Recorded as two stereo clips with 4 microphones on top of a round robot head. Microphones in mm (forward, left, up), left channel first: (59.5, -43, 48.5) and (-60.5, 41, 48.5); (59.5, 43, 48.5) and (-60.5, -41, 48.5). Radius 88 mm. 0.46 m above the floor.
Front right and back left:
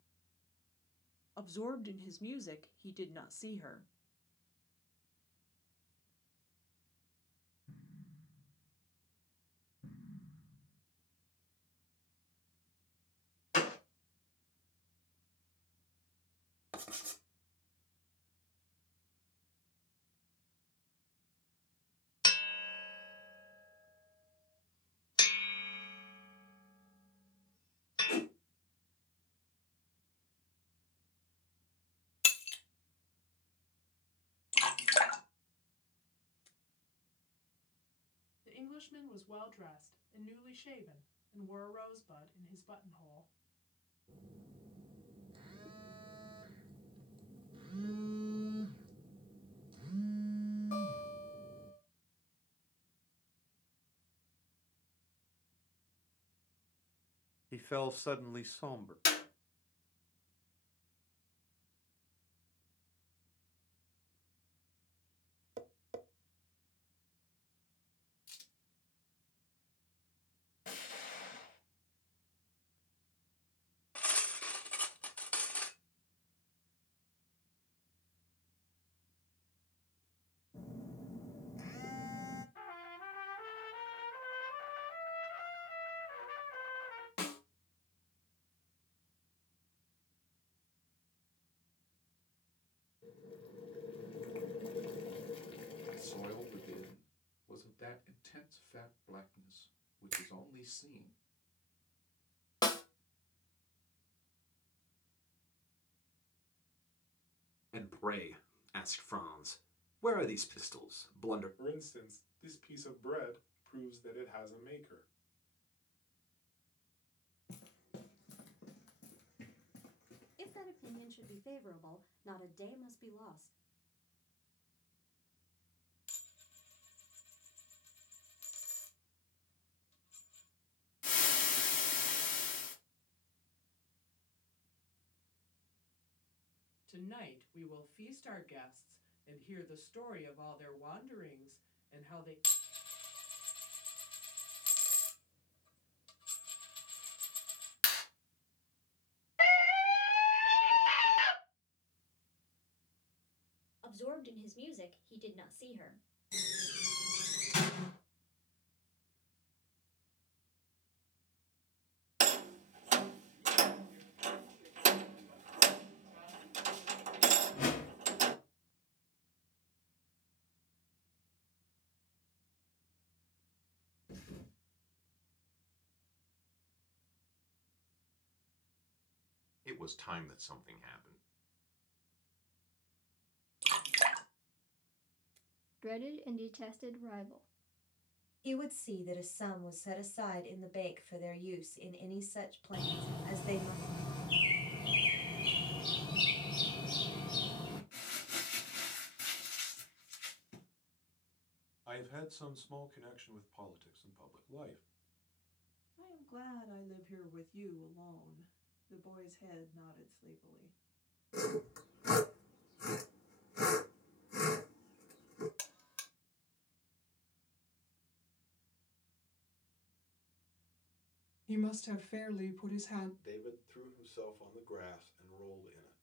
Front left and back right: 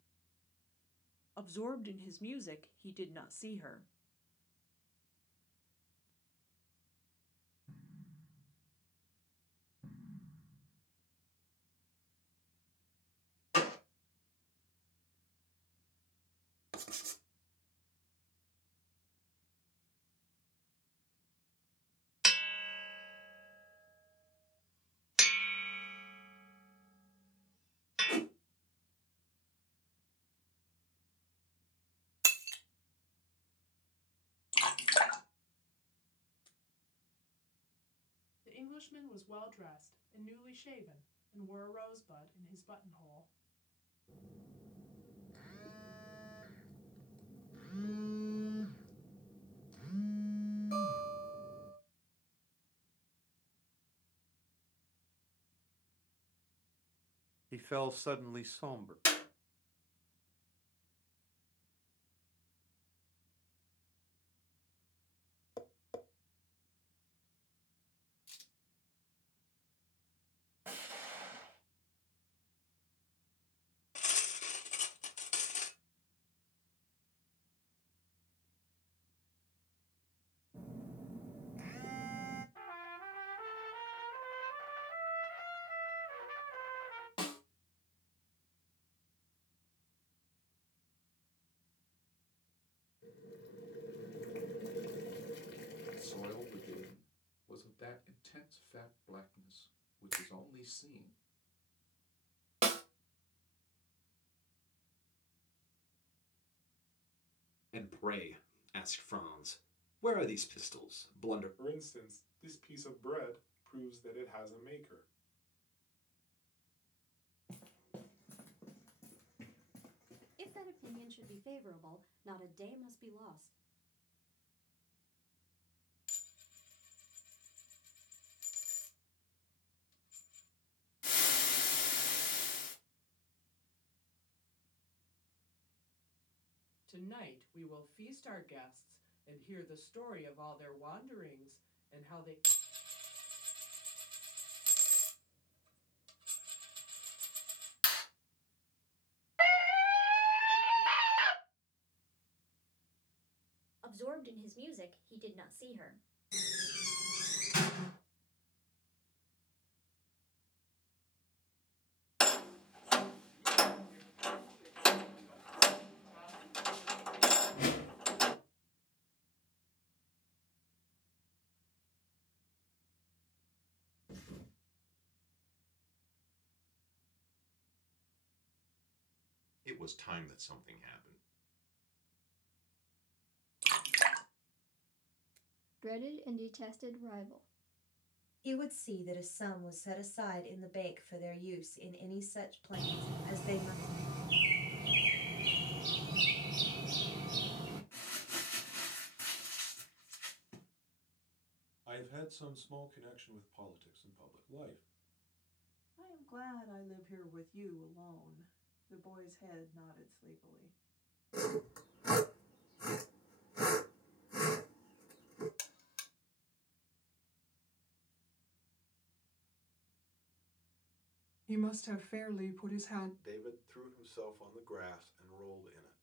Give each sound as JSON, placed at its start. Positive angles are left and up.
{"t": 1.4, "sound": "a woman speaking", "azimuth_deg": -10, "distance_m": 0.7}
{"t": 7.7, "sound": "an explosion", "azimuth_deg": -55, "distance_m": 1.3}
{"t": 13.5, "sound": "a gunshot", "azimuth_deg": 0, "distance_m": 2.5}
{"t": 16.7, "sound": "writing", "azimuth_deg": -135, "distance_m": 1.2}
{"t": 22.2, "sound": "a bell", "azimuth_deg": -60, "distance_m": 1.4}
{"t": 28.1, "sound": "a whoosh", "azimuth_deg": -25, "distance_m": 1.8}
{"t": 32.2, "sound": "breaking glass", "azimuth_deg": -75, "distance_m": 0.9}
{"t": 34.5, "sound": "dripping", "azimuth_deg": -5, "distance_m": 1.0}
{"t": 38.5, "sound": "a woman speaking", "azimuth_deg": 0, "distance_m": 2.5}
{"t": 44.1, "sound": "a phone buzzing", "azimuth_deg": 115, "distance_m": 1.0}
{"t": 50.7, "sound": "a guitar", "azimuth_deg": 5, "distance_m": 2.5}
{"t": 57.5, "sound": "a man speaking", "azimuth_deg": -90, "distance_m": 0.8}
{"t": 59.0, "sound": "a clap", "azimuth_deg": -40, "distance_m": 3.5}
{"t": 65.6, "sound": "tapping", "azimuth_deg": 100, "distance_m": 0.6}
{"t": 68.3, "sound": "a crack", "azimuth_deg": -15, "distance_m": 3.0}
{"t": 70.7, "sound": "an explosion", "azimuth_deg": -70, "distance_m": 1.1}
{"t": 74.0, "sound": "cutlery clinking", "azimuth_deg": 45, "distance_m": 0.6}
{"t": 80.5, "sound": "a phone buzzing", "azimuth_deg": -80, "distance_m": 1.2}
{"t": 82.5, "sound": "a trumpet", "azimuth_deg": -25, "distance_m": 2.5}
{"t": 87.2, "sound": "a snare drum", "azimuth_deg": -25, "distance_m": 1.6}
{"t": 93.0, "sound": "boiling", "azimuth_deg": 20, "distance_m": 1.0}
{"t": 95.9, "sound": "a man speaking", "azimuth_deg": -15, "distance_m": 1.9}
{"t": 100.1, "sound": "a finger snap", "azimuth_deg": 125, "distance_m": 1.0}
{"t": 102.6, "sound": "a snare drum", "azimuth_deg": -100, "distance_m": 1.4}
{"t": 107.7, "sound": "a man speaking", "azimuth_deg": 35, "distance_m": 1.4}
{"t": 111.6, "sound": "a man speaking", "azimuth_deg": -25, "distance_m": 3.0}
{"t": 117.5, "sound": "footsteps", "azimuth_deg": -50, "distance_m": 0.8}
{"t": 120.4, "sound": "a woman speaking", "azimuth_deg": -95, "distance_m": 1.5}
{"t": 126.1, "sound": "dishes clattering", "azimuth_deg": 10, "distance_m": 1.5}
{"t": 131.0, "sound": "frying", "azimuth_deg": 0, "distance_m": 1.0}
{"t": 136.9, "sound": "a woman speaking", "azimuth_deg": -25, "distance_m": 2.5}
{"t": 142.4, "sound": "dishes clattering", "azimuth_deg": -90, "distance_m": 1.5}
{"t": 147.8, "sound": "a clap", "azimuth_deg": -25, "distance_m": 2.0}
{"t": 149.4, "sound": "a scream", "azimuth_deg": -65, "distance_m": 1.4}
{"t": 153.8, "sound": "a woman speaking", "azimuth_deg": -70, "distance_m": 1.7}
{"t": 156.3, "sound": "a door slam", "azimuth_deg": 5, "distance_m": 2.5}
{"t": 162.2, "sound": "a rattle", "azimuth_deg": 120, "distance_m": 0.5}
{"t": 167.5, "sound": "a whoosh", "azimuth_deg": 0, "distance_m": 1.0}
{"t": 174.1, "sound": "a thud", "azimuth_deg": -35, "distance_m": 3.0}
{"t": 179.7, "sound": "a man speaking", "azimuth_deg": -135, "distance_m": 1.6}
{"t": 183.6, "sound": "dripping", "azimuth_deg": -165, "distance_m": 0.7}
{"t": 185.8, "sound": "a woman speaking", "azimuth_deg": -155, "distance_m": 0.7}
{"t": 188.4, "sound": "a woman speaking", "azimuth_deg": -5, "distance_m": 2.5}
{"t": 192.7, "sound": "a bird", "azimuth_deg": -85, "distance_m": 1.4}
{"t": 197.9, "sound": "crumpling", "azimuth_deg": -40, "distance_m": 2.0}
{"t": 201.9, "sound": "a man speaking", "azimuth_deg": -130, "distance_m": 2.0}
{"t": 206.0, "sound": "a woman speaking", "azimuth_deg": -30, "distance_m": 2.5}
{"t": 211.3, "sound": "sawing", "azimuth_deg": -30, "distance_m": 2.0}
{"t": 215.6, "sound": "a buzzer", "azimuth_deg": 45, "distance_m": 0.9}
{"t": 221.5, "sound": "a woman speaking", "azimuth_deg": -40, "distance_m": 1.8}
{"t": 223.2, "sound": "a man speaking", "azimuth_deg": -55, "distance_m": 2.0}